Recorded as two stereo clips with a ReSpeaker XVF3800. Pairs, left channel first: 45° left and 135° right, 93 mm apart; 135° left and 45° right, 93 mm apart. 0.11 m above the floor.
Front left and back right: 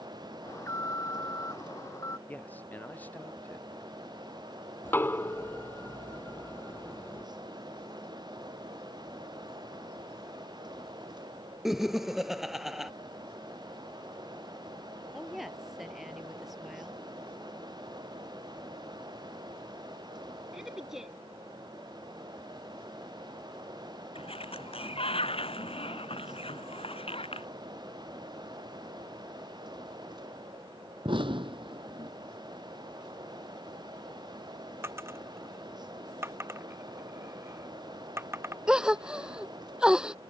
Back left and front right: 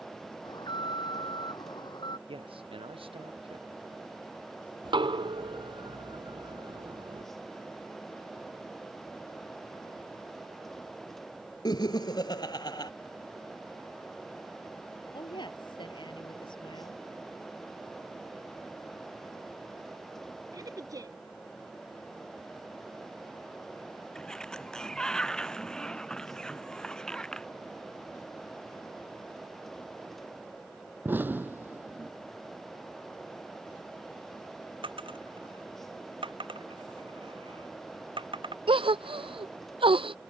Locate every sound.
0.4 s an alarm: 100° left
2.3 s a man speaking: 25° right
4.8 s knocking: 20° right
11.7 s laughter: 140° left
15.1 s a woman speaking: 140° left
20.5 s a woman speaking: 50° right
24.1 s a sliding door: 50° left
31.1 s an explosion: 115° right
34.8 s a dropped coin: 70° right
38.7 s a gasp: 55° right